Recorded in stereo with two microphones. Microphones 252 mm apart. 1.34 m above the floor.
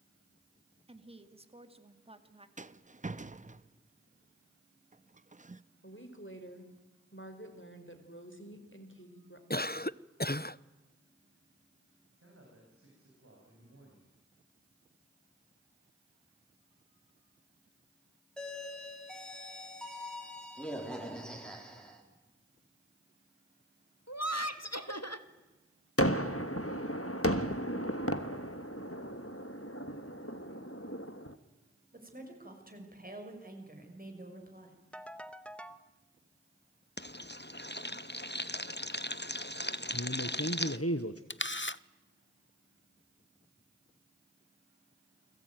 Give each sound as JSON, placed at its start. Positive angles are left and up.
{"t": 0.9, "sound": "a woman speaking", "side_deg": -25, "distance_m": 2.0}
{"t": 2.6, "sound": "a rattle", "side_deg": -30, "distance_m": 0.7}
{"t": 5.8, "sound": "a woman speaking", "side_deg": 50, "distance_m": 4.5}
{"t": 9.5, "sound": "a cough", "side_deg": 40, "distance_m": 0.6}
{"t": 12.2, "sound": "a man speaking", "side_deg": -60, "distance_m": 7.5}
{"t": 18.4, "sound": "a doorbell", "side_deg": 5, "distance_m": 4.0}
{"t": 24.1, "sound": "laughter", "side_deg": 90, "distance_m": 1.8}
{"t": 26.0, "sound": "a gunshot", "side_deg": 60, "distance_m": 1.4}
{"t": 31.9, "sound": "a woman speaking", "side_deg": -35, "distance_m": 5.5}
{"t": 34.9, "sound": "a ringtone", "side_deg": 5, "distance_m": 1.2}
{"t": 37.0, "sound": "frying", "side_deg": 45, "distance_m": 0.7}
{"t": 39.9, "sound": "a man speaking", "side_deg": 65, "distance_m": 1.1}
{"t": 41.3, "sound": "a camera shutter", "side_deg": 50, "distance_m": 0.6}